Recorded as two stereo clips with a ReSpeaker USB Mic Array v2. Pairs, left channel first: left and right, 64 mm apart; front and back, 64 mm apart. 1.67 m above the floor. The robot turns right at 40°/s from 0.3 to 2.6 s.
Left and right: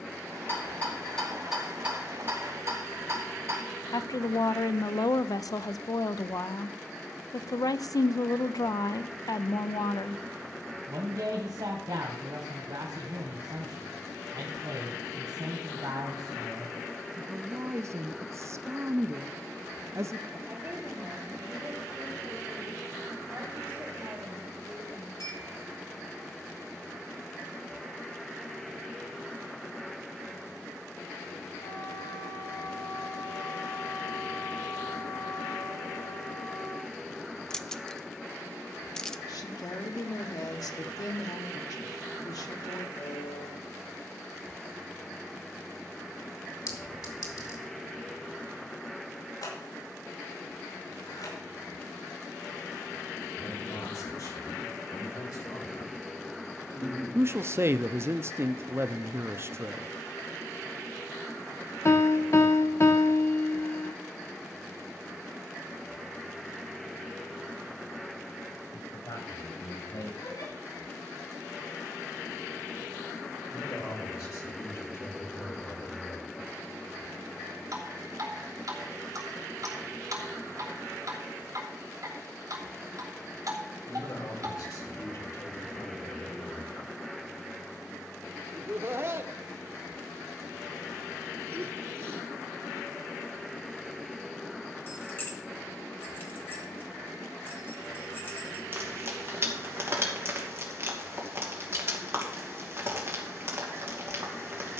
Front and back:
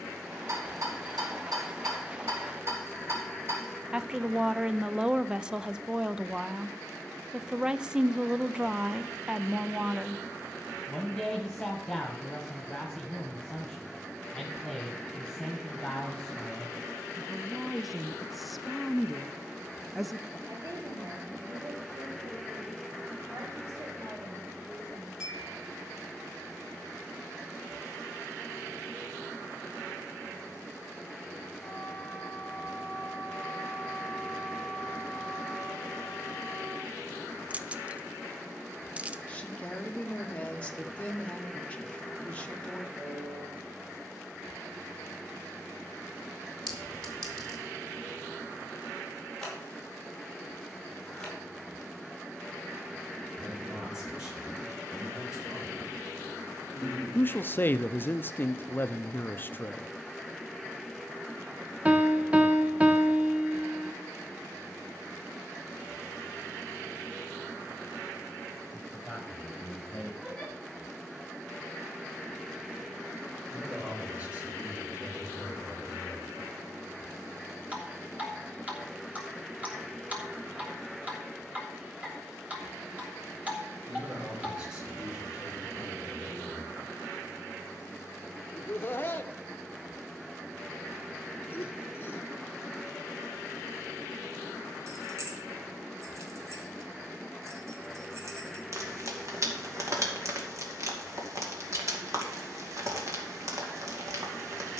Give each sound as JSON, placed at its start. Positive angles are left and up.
{"t": 0.3, "sound": "a rattle", "azimuth_deg": 135, "distance_m": 3.5}
{"t": 3.9, "sound": "a woman speaking", "azimuth_deg": 105, "distance_m": 0.5}
{"t": 10.9, "sound": "a man speaking", "azimuth_deg": -75, "distance_m": 1.7}
{"t": 17.2, "sound": "a woman speaking", "azimuth_deg": -90, "distance_m": 0.6}
{"t": 20.5, "sound": "a woman speaking", "azimuth_deg": -150, "distance_m": 5.0}
{"t": 25.2, "sound": "a bell", "azimuth_deg": 100, "distance_m": 7.5}
{"t": 31.6, "sound": "a flute", "azimuth_deg": 75, "distance_m": 4.5}
{"t": 37.5, "sound": "keys jangling", "azimuth_deg": 150, "distance_m": 0.5}
{"t": 39.3, "sound": "a woman speaking", "azimuth_deg": 70, "distance_m": 1.2}
{"t": 43.0, "sound": "a piano", "azimuth_deg": 100, "distance_m": 5.0}
{"t": 46.7, "sound": "a clink", "azimuth_deg": 80, "distance_m": 2.5}
{"t": 49.4, "sound": "scissors", "azimuth_deg": 85, "distance_m": 5.0}
{"t": 53.4, "sound": "a man speaking", "azimuth_deg": 95, "distance_m": 7.0}
{"t": 57.1, "sound": "a man speaking", "azimuth_deg": -50, "distance_m": 0.5}
{"t": 61.9, "sound": "a piano", "azimuth_deg": 115, "distance_m": 0.8}
{"t": 68.7, "sound": "a man speaking", "azimuth_deg": 85, "distance_m": 7.0}
{"t": 70.2, "sound": "a giggle", "azimuth_deg": 85, "distance_m": 7.5}
{"t": 73.5, "sound": "a man speaking", "azimuth_deg": 115, "distance_m": 6.0}
{"t": 77.7, "sound": "dripping", "azimuth_deg": -110, "distance_m": 3.0}
{"t": 83.9, "sound": "a man speaking", "azimuth_deg": 105, "distance_m": 5.0}
{"t": 88.5, "sound": "laughter", "azimuth_deg": -50, "distance_m": 0.8}
{"t": 94.9, "sound": "keys jangling", "azimuth_deg": 145, "distance_m": 2.5}
{"t": 98.7, "sound": "frying", "azimuth_deg": -140, "distance_m": 2.5}